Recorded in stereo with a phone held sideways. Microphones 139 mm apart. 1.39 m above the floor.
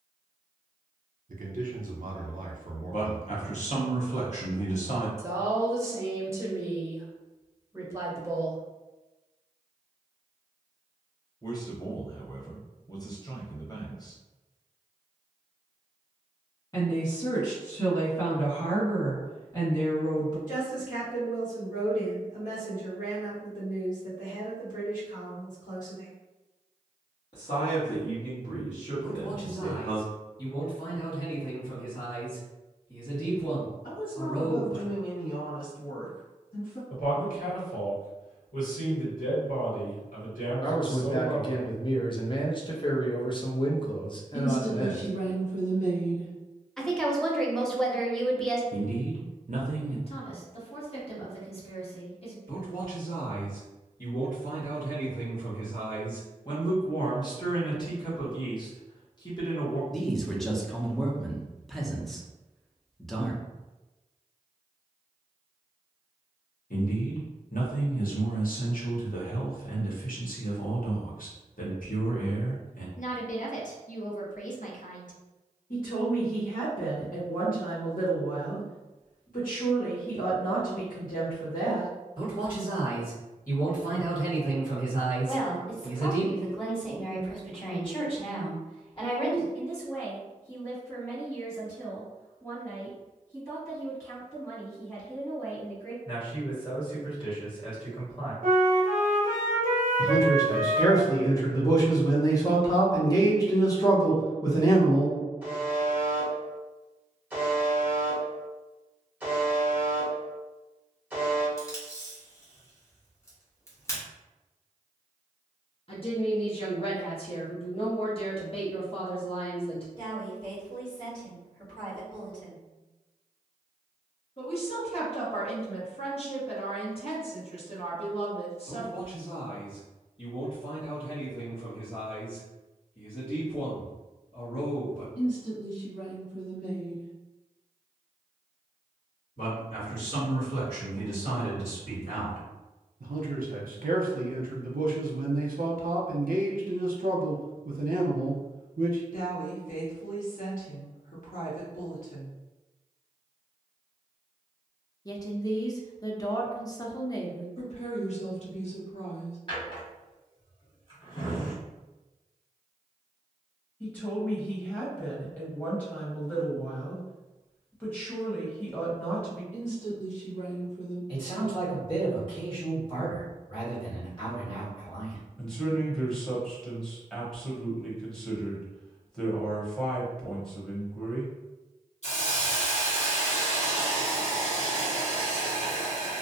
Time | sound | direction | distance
1.3 | a man speaking | 75° right (ahead or behind) | 0.7 m
2.9 | a man speaking | 60° left (ahead or behind) | 0.9 m
5.2 | a woman speaking | 20° right (ahead or behind) | 0.8 m
11.4 | a man speaking | 30° left (ahead or behind) | 0.8 m
16.7 | a woman speaking | 25° left (ahead or behind) | 1.7 m
20.5 | a woman speaking | 70° left (ahead or behind) | 1.3 m
27.3 | a man speaking | 40° left (ahead or behind) | 1.2 m
29.0 | a man speaking | 30° left (ahead or behind) | 1.7 m
33.8 | a woman speaking | 80° left | 1.7 m
36.9 | a man speaking | 75° left (ahead or behind) | 1.5 m
40.6 | a man speaking | 35° left (ahead or behind) | 0.5 m
44.3 | a woman speaking | 60° left (ahead or behind) | 1.0 m
46.8 | a woman speaking | 5° left (ahead or behind) | 0.6 m
48.7 | a man speaking | 55° right (ahead or behind) | 0.5 m
50.1 | a woman speaking | 45° left (ahead or behind) | 0.9 m
52.5 | a man speaking | 75° left (ahead or behind) | 1.4 m
56.5 | a man speaking | 30° left (ahead or behind) | 0.9 m
59.9 | a man speaking | centre (ahead or behind) | 0.6 m
66.7 | a man speaking | 85° left | 0.9 m
73.0 | a woman speaking | 65° left (ahead or behind) | 0.6 m
75.7 | a woman speaking | 85° left | 1.0 m
82.2 | a man speaking | 70° left (ahead or behind) | 1.6 m
85.3 | a woman speaking | 40° left (ahead or behind) | 1.4 m
89.5 | a woman speaking | 20° left (ahead or behind) | 1.4 m
96.0 | a man speaking | 35° left (ahead or behind) | 1.5 m
98.4 | a flute | 75° right (ahead or behind) | 0.5 m
100.0 | a man speaking | 25° left (ahead or behind) | 0.8 m
105.4 | a buzzer | 10° right (ahead or behind) | 0.9 m
111.6 | tape being pulled | 20° left (ahead or behind) | 0.9 m
115.9 | a woman speaking | 40° left (ahead or behind) | 0.7 m
120.0 | a woman speaking | 30° left (ahead or behind) | 1.5 m
124.4 | a woman speaking | 45° left (ahead or behind) | 1.1 m
128.7 | a man speaking | 35° left (ahead or behind) | 1.0 m
135.2 | a woman speaking | 80° left | 1.7 m
139.4 | a man speaking | 70° left (ahead or behind) | 1.4 m
143.0 | a man speaking | 85° right | 0.6 m
149.1 | a woman speaking | 80° left | 0.8 m
155.1 | a woman speaking | 25° left (ahead or behind) | 0.5 m
157.6 | a woman speaking | 55° left (ahead or behind) | 0.7 m
159.5 | a drawer | 35° left (ahead or behind) | 0.9 m
163.8 | a woman speaking | 10° left (ahead or behind) | 1.1 m
169.5 | a woman speaking | 55° left (ahead or behind) | 1.2 m
171.1 | a man speaking | 35° left (ahead or behind) | 1.7 m
175.4 | a man speaking | 5° left (ahead or behind) | 1.0 m
182.0 | a hiss | 55° left (ahead or behind) | 1.3 m